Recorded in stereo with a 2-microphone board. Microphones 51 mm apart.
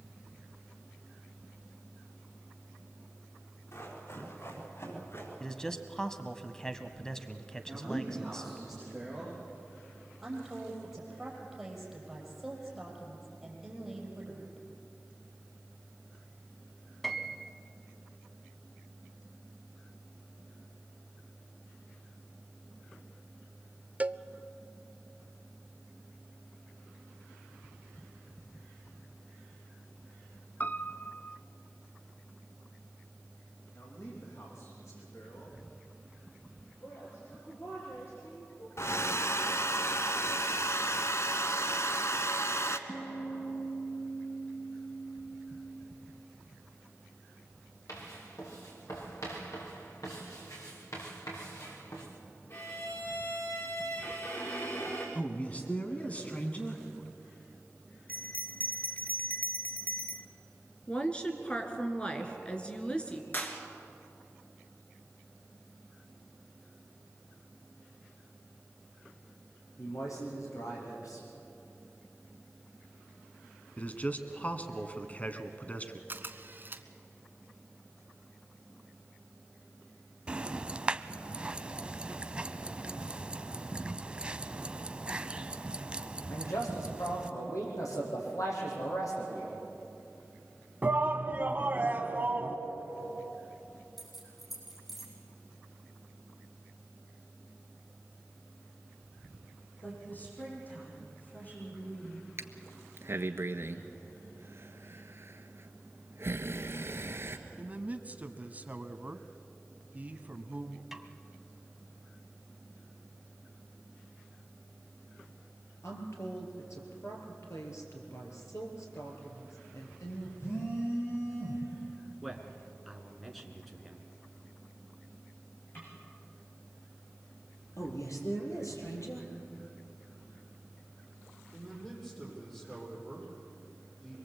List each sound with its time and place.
3.7 s running footsteps: 60° left (ahead or behind), 9 m; by 5.3 s 50° left (ahead or behind), 9 m
5.4 s a man speaking: 10° left (ahead or behind), 1.0 m
7.7 s a man speaking: 15° left (ahead or behind), 8 m
10.2 s a woman speaking: 5° right (ahead or behind), 6.5 m
17.0 s a piano: centre (ahead or behind), 1.2 m
24.0 s a cowbell: 30° right (ahead or behind), 0.6 m
30.6 s a piano: 40° left (ahead or behind), 0.6 m
33.7 s a man speaking: 70° left (ahead or behind), 10 m
36.8 s a woman speaking: 60° left (ahead or behind), 4.5 m
38.8 s a hair dryer: 60° left (ahead or behind), 1.0 m
42.9 s a guitar: 55° left (ahead or behind), 3.5 m
47.9 s writing: 80° left, 7 m
52.5 s a violin: 55° left (ahead or behind), 6 m
55.1 s a man speaking: 25° left (ahead or behind), 1.8 m
58.1 s a bell: 30° left (ahead or behind), 1.3 m
60.9 s a woman speaking: 20° left (ahead or behind), 2.5 m
63.3 s a clap: 35° left (ahead or behind), 2.5 m
69.8 s a man speaking: 85° left, 8.5 m
73.8 s a man speaking: 30° left (ahead or behind), 1.5 m
76.1 s a camera shutter: 40° right (ahead or behind), 1.1 m
80.3 s ticking: 20° right (ahead or behind), 0.6 m
86.3 s a man speaking: 80° left, 7.5 m
90.8 s a shout: 35° right (ahead or behind), 1.3 m
94.0 s keys jangling: centre (ahead or behind), 7 m
99.8 s a woman speaking: 35° left (ahead or behind), 8 m
102.4 s breathing: 55° right (ahead or behind), 1.5 m
107.6 s a man speaking: 30° right (ahead or behind), 1.1 m
110.9 s a snare drum: 5° right (ahead or behind), 1.3 m
115.8 s a woman speaking: 65° left (ahead or behind), 4.5 m
120.4 s a phone buzzing: 50° left (ahead or behind), 7.5 m
122.2 s a man speaking: centre (ahead or behind), 2.5 m
125.8 s a snare drum: 35° left (ahead or behind), 7.5 m
127.8 s a man speaking: 70° left (ahead or behind), 5 m
131.5 s a man speaking: 10° left (ahead or behind), 9 m